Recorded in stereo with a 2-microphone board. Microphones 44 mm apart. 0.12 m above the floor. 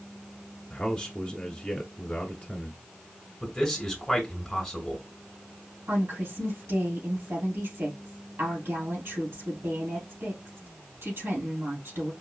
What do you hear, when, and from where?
0.7 s a man speaking: 25° left (ahead or behind), 1.2 m
3.4 s a man speaking: 10° left (ahead or behind), 1.6 m
5.9 s a woman speaking: 60° right (ahead or behind), 3 m